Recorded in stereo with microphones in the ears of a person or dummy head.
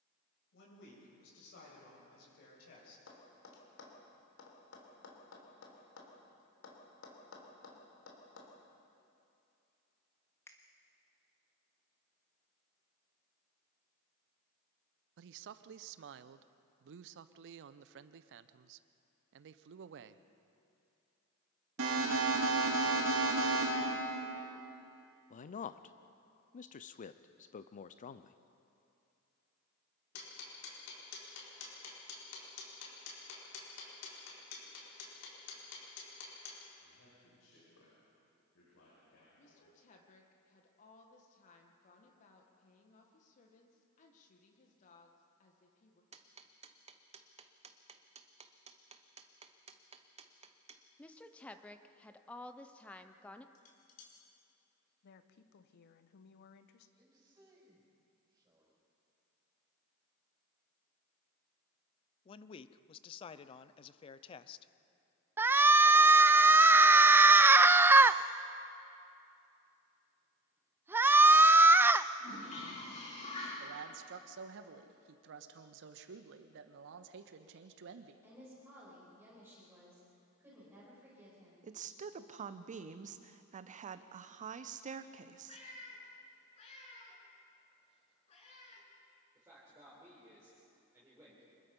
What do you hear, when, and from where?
0.5 s a man speaking: 70° left (ahead or behind), 7 m; by 3.0 s 60° left (ahead or behind), 5.5 m
3.1 s tapping: 75° left (ahead or behind), 3.5 m
10.5 s a finger snap: 15° left (ahead or behind), 1.6 m
15.2 s a man speaking: 65° right (ahead or behind), 0.7 m
21.8 s an alarm: 75° right (ahead or behind), 4 m
25.3 s a man speaking: 40° left (ahead or behind), 0.7 m
30.1 s ticking: 85° left, 4.5 m
36.8 s a man speaking: 85° left, 6.5 m
39.4 s a woman speaking: 45° left (ahead or behind), 1.7 m
46.1 s ticking: 35° right (ahead or behind), 0.9 m
51.0 s a woman speaking: 10° left (ahead or behind), 0.7 m
53.5 s dishes clattering: 50° left (ahead or behind), 4 m
55.0 s a woman speaking: 55° left (ahead or behind), 1.1 m
57.0 s a man speaking: 20° right (ahead or behind), 6 m
62.2 s a man speaking: 30° left (ahead or behind), 0.7 m
65.4 s a shout: 15° right (ahead or behind), 0.6 m
72.2 s a toilet flushing: 35° left (ahead or behind), 5.5 m
73.6 s a man speaking: 70° right (ahead or behind), 1.3 m
78.2 s a woman speaking: 10° right (ahead or behind), 8 m
81.6 s a woman speaking: 45° right (ahead or behind), 0.8 m
85.5 s a cat meowing: 40° left (ahead or behind), 5 m
89.3 s a man speaking: 15° right (ahead or behind), 4.5 m